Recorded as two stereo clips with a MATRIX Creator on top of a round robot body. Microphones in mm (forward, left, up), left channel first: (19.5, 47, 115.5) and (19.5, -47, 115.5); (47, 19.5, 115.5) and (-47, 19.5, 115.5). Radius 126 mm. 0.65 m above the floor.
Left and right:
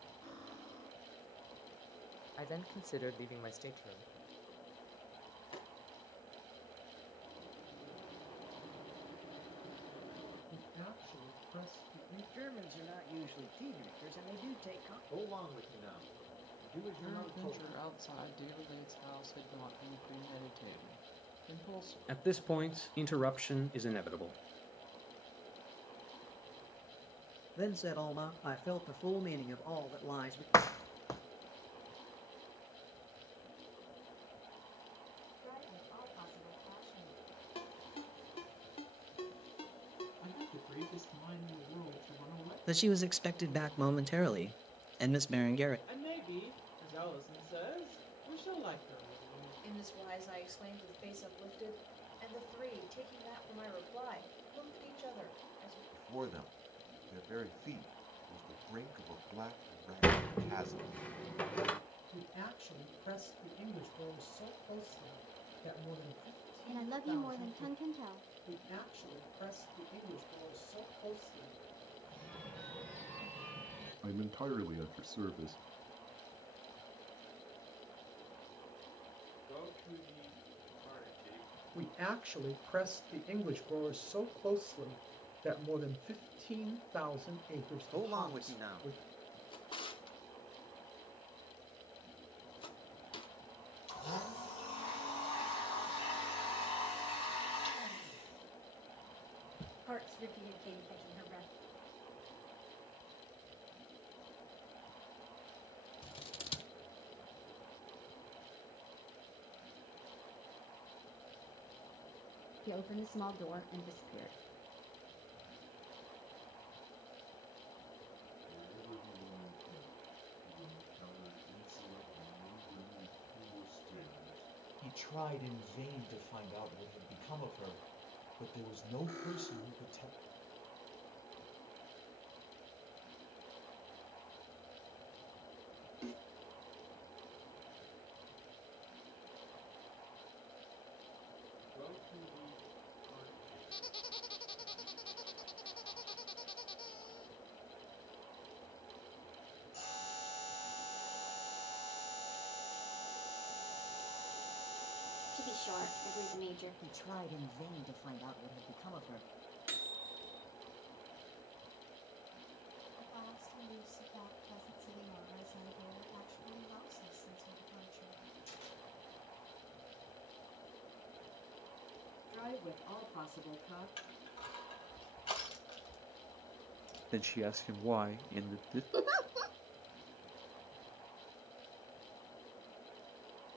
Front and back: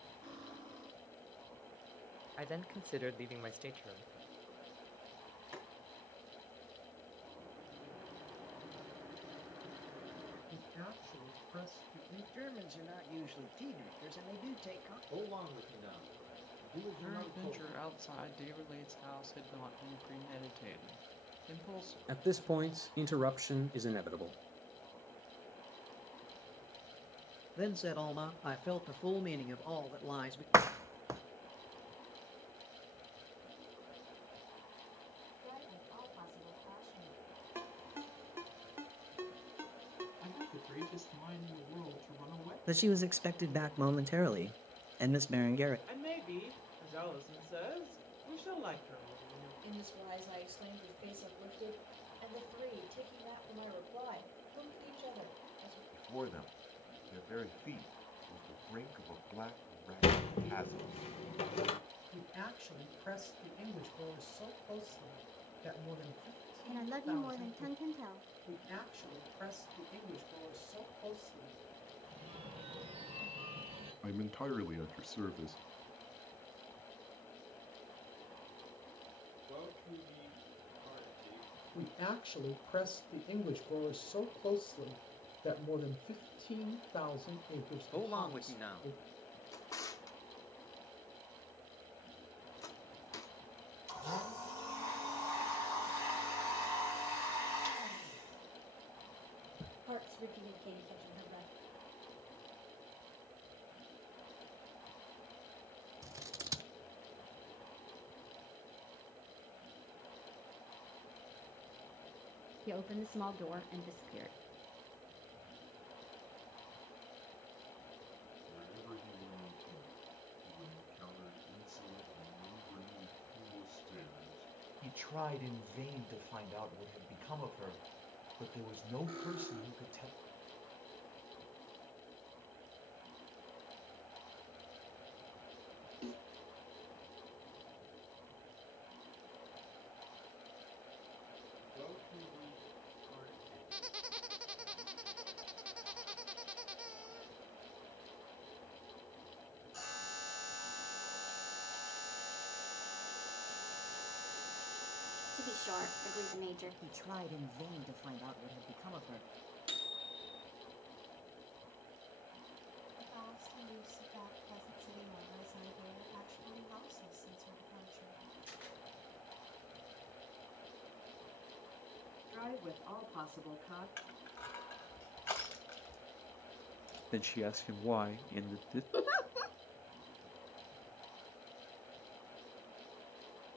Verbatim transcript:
I then considered leaving my stateroom. The absolute best. The Germans are not usually tea drinkers, and they do take coffee. Go along with you now. Do as your adventure outside Déroulède's house had not been premeditated. Impulse. At this point, interruption is inevitable. Then, said Alma, I felt the full meaning of all that lies between. But she was expected back momentarily, and Miss Berengaria. And maybe, as Allison says, we shall like her a little. In this wise I exclaimed with face uplifted, and the three, taking that for my reply, looked at each other as we... Before them, their very feet, was the brink of a black, ragged chasm. We actually pressed the English borders so closely that more than fifteen And I love you more than tongue can tell. We actually pressed the English borders so closely. I'm entirely at your service. Go to the party. We actually pressed the English growers so closely that more than fifteen thousand acres Go of along with you now. Would... Hearts, repeated Katie, catching her breath. He opened the small door and disappeared. Wherever he went, he would encounter insolent and lingeringly cool stares. He tried in vain to find out what had become of her, but there was no person who could tell. Go to the party. To be sure, agreed the Major. He tried in vain to find out what had become of her. The vast use of that pleasant city Mars, I hear, actually houses since her departure. Drive with all possible caution. Then she asked him why, in the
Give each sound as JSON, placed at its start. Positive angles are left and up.
{"t": 0.2, "sound": "cutlery clinking", "azimuth_deg": 140, "distance_m": 4.5}
{"t": 2.4, "sound": "a man speaking", "azimuth_deg": 110, "distance_m": 0.7}
{"t": 5.5, "sound": "boiling", "azimuth_deg": 120, "distance_m": 4.5}
{"t": 10.5, "sound": "a woman speaking", "azimuth_deg": 125, "distance_m": 7.5}
{"t": 12.3, "sound": "a man speaking", "azimuth_deg": -110, "distance_m": 1.2}
{"t": 15.1, "sound": "a man speaking", "azimuth_deg": 155, "distance_m": 2.5}
{"t": 17.0, "sound": "a woman speaking", "azimuth_deg": 75, "distance_m": 1.5}
{"t": 22.1, "sound": "a man speaking", "azimuth_deg": 165, "distance_m": 0.8}
{"t": 27.6, "sound": "a man speaking", "azimuth_deg": 70, "distance_m": 1.0}
{"t": 30.5, "sound": "a door slam", "azimuth_deg": 135, "distance_m": 0.8}
{"t": 35.4, "sound": "a woman speaking", "azimuth_deg": 130, "distance_m": 7.0}
{"t": 37.5, "sound": "a ringtone", "azimuth_deg": 115, "distance_m": 1.0}
{"t": 40.2, "sound": "a woman speaking", "azimuth_deg": 95, "distance_m": 6.5}
{"t": 42.7, "sound": "a man speaking", "azimuth_deg": -170, "distance_m": 0.6}
{"t": 45.9, "sound": "a woman speaking", "azimuth_deg": 105, "distance_m": 3.5}
{"t": 49.6, "sound": "a woman speaking", "azimuth_deg": 175, "distance_m": 3.0}
{"t": 55.9, "sound": "a man speaking", "azimuth_deg": -55, "distance_m": 1.4}
{"t": 60.0, "sound": "a sliding door", "azimuth_deg": 15, "distance_m": 0.5}
{"t": 62.1, "sound": "a woman speaking", "azimuth_deg": 85, "distance_m": 4.0}
{"t": 66.7, "sound": "a woman speaking", "azimuth_deg": -125, "distance_m": 0.9}
{"t": 68.5, "sound": "a woman speaking", "azimuth_deg": 95, "distance_m": 4.0}
{"t": 72.0, "sound": "a phone ringing", "azimuth_deg": 170, "distance_m": 2.0}
{"t": 74.0, "sound": "a man speaking", "azimuth_deg": -85, "distance_m": 1.4}
{"t": 79.5, "sound": "a man speaking", "azimuth_deg": 160, "distance_m": 3.0}
{"t": 81.8, "sound": "a woman speaking", "azimuth_deg": -15, "distance_m": 1.4}
{"t": 87.9, "sound": "a man speaking", "azimuth_deg": -60, "distance_m": 1.0}
{"t": 89.5, "sound": "a drawer", "azimuth_deg": 55, "distance_m": 0.8}
{"t": 93.9, "sound": "a blender", "azimuth_deg": 120, "distance_m": 6.5}
{"t": 99.9, "sound": "a woman speaking", "azimuth_deg": 180, "distance_m": 1.9}
{"t": 106.0, "sound": "scissors", "azimuth_deg": 125, "distance_m": 0.7}
{"t": 112.7, "sound": "a woman speaking", "azimuth_deg": 105, "distance_m": 1.2}
{"t": 118.5, "sound": "a man speaking", "azimuth_deg": 95, "distance_m": 6.0}
{"t": 124.8, "sound": "a man speaking", "azimuth_deg": 110, "distance_m": 2.5}
{"t": 129.1, "sound": "cutlery clinking", "azimuth_deg": 150, "distance_m": 3.5}
{"t": 136.0, "sound": "a snare drum", "azimuth_deg": -155, "distance_m": 2.5}
{"t": 141.7, "sound": "a man speaking", "azimuth_deg": 110, "distance_m": 5.5}
{"t": 143.7, "sound": "a squeak", "azimuth_deg": 105, "distance_m": 0.7}
{"t": 149.7, "sound": "a buzzer", "azimuth_deg": 90, "distance_m": 3.0}
{"t": 155.3, "sound": "a woman speaking", "azimuth_deg": 120, "distance_m": 1.9}
{"t": 156.8, "sound": "a man speaking", "azimuth_deg": 130, "distance_m": 1.3}
{"t": 159.7, "sound": "a microwave", "azimuth_deg": -155, "distance_m": 1.6}
{"t": 163.0, "sound": "a woman speaking", "azimuth_deg": 140, "distance_m": 5.5}
{"t": 168.5, "sound": "a camera shutter", "azimuth_deg": 105, "distance_m": 6.5}
{"t": 172.3, "sound": "a woman speaking", "azimuth_deg": 110, "distance_m": 6.5}
{"t": 174.0, "sound": "crushing", "azimuth_deg": 70, "distance_m": 3.0}
{"t": 177.1, "sound": "a man speaking", "azimuth_deg": -45, "distance_m": 0.7}
{"t": 178.9, "sound": "a giggle", "azimuth_deg": -55, "distance_m": 0.7}